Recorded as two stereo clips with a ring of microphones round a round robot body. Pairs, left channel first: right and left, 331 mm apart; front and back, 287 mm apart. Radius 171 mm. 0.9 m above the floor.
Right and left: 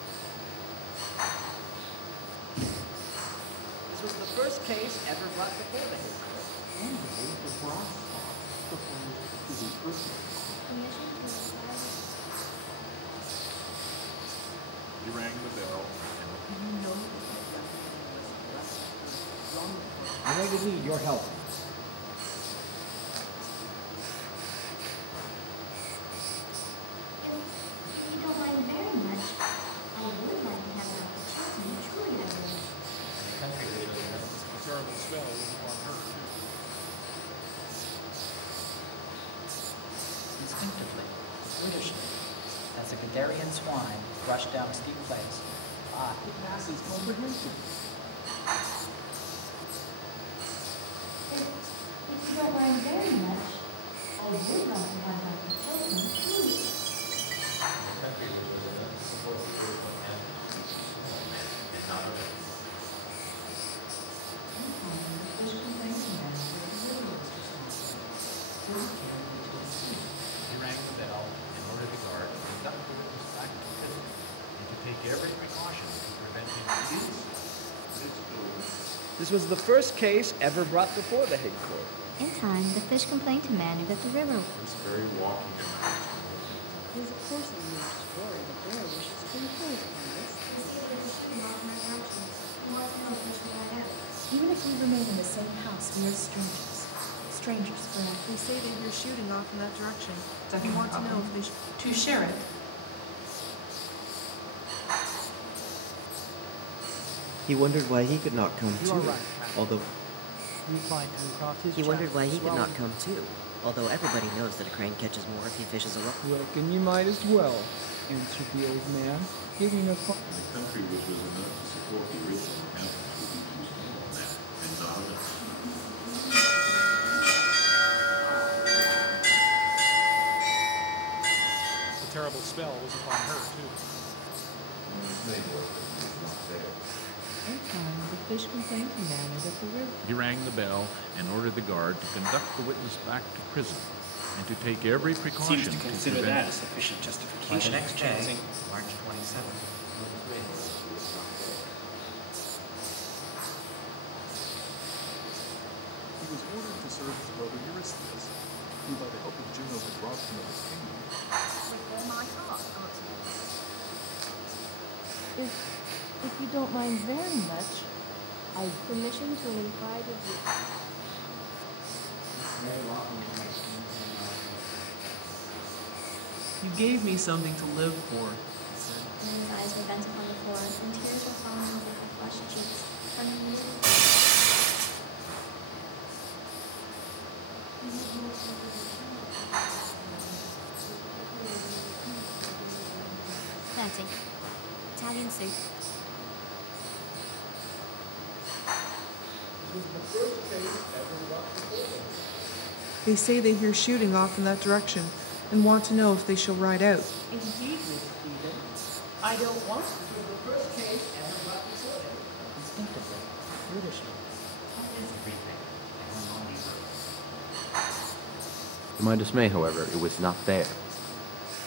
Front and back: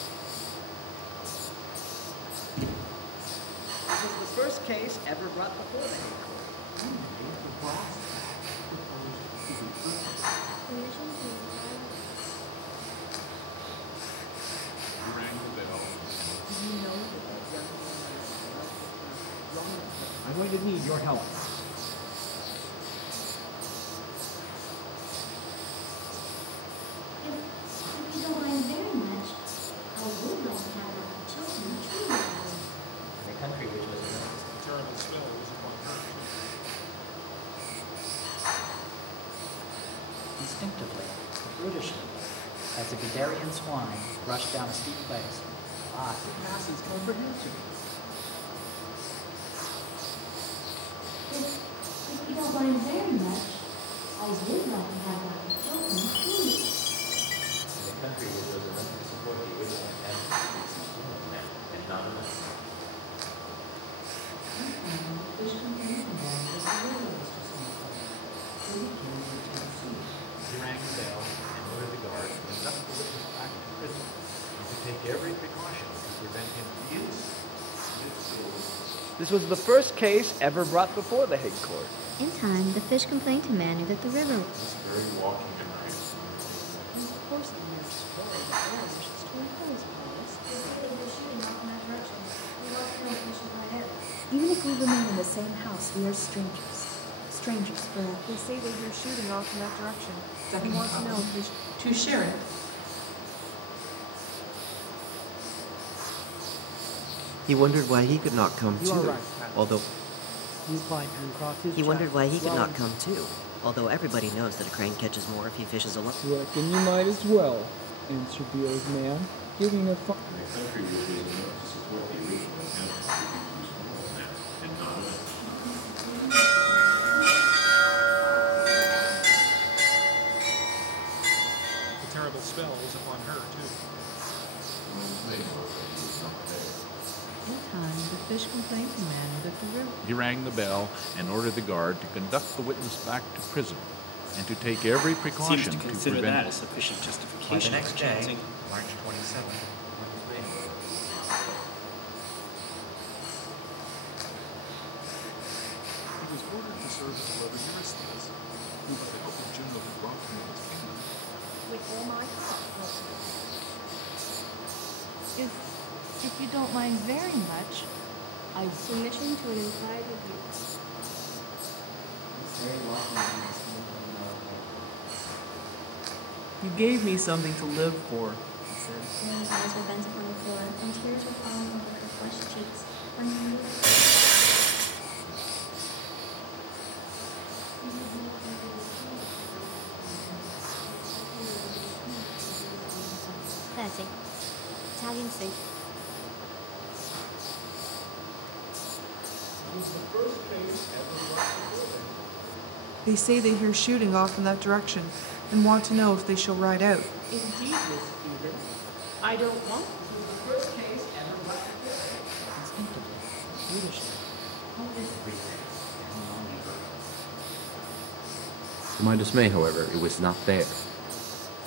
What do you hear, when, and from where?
2.6 s a thud: 135° right, 5 m
3.9 s a man speaking: 45° left, 1.5 m
6.8 s a woman speaking: 165° right, 1.8 m
10.7 s a woman speaking: 70° right, 2.0 m
15.0 s a man speaking: 5° left, 2.5 m
16.5 s a woman speaking: 45° right, 2 m
20.2 s a man speaking: 20° left, 1.2 m
27.2 s a woman speaking: 60° right, 5.5 m
33.2 s a man speaking: 80° right, 5.5 m
34.5 s a man speaking: 25° right, 2 m
40.4 s a man speaking: 90° right, 1.9 m
46.2 s a man speaking: 25° right, 2 m
51.3 s a woman speaking: 105° right, 5 m
55.5 s a chime: 30° left, 0.7 m
57.8 s a man speaking: 65° right, 4 m
64.5 s a woman speaking: 120° right, 4 m
70.5 s a man speaking: 85° right, 3 m
76.8 s a man speaking: 155° right, 9 m
79.2 s a man speaking: 100° left, 0.5 m
82.2 s a woman speaking: 125° left, 0.8 m
84.5 s a man speaking: 140° right, 3.5 m
86.9 s a woman speaking: 165° right, 1.6 m
90.5 s a woman speaking: 120° right, 9.5 m
94.3 s a woman speaking: 80° left, 1.1 m
98.3 s a woman speaking: 105° right, 0.8 m
100.5 s a woman speaking: 120° right, 3 m
107.5 s a man speaking: 155° left, 0.6 m
108.8 s a man speaking: 85° left, 0.6 m
111.8 s a man speaking: 35° left, 0.6 m
116.2 s a woman speaking: 110° left, 0.5 m
120.2 s a man speaking: 145° right, 9.5 m
125.3 s a chime: 140° right, 9 m
132.0 s a man speaking: straight behind, 0.7 m
134.8 s a man speaking: 155° right, 5.5 m
137.5 s a woman speaking: 155° left, 1.0 m
140.0 s a man speaking: 85° left, 0.6 m
145.4 s a man speaking: 25° left, 1.6 m
147.5 s a man speaking: 145° left, 2 m
149.9 s a man speaking: 160° right, 3 m
156.2 s a man speaking: 10° right, 1.3 m
161.7 s a man speaking: 115° left, 1.6 m
165.4 s a woman speaking: 170° right, 0.7 m
168.9 s a woman speaking: 160° left, 0.9 m
172.3 s a man speaking: 140° right, 9 m
176.6 s a woman speaking: 100° left, 1.1 m
179.2 s a woman speaking: 50° right, 3 m
183.8 s breaking glass: 130° left, 1.3 m
187.8 s a woman speaking: 135° right, 6.5 m
193.8 s a woman speaking: 90° right, 0.6 m
199.6 s a man speaking: 165° left, 3.5 m
203.1 s a woman speaking: 145° right, 0.6 m
207.3 s a woman speaking: 170° left, 2.5 m
210.0 s a man speaking: 155° right, 7.5 m
212.6 s a man speaking: 165° left, 1.4 m
214.7 s a man speaking: 105° right, 3 m
219.0 s a man speaking: 175° left, 0.5 m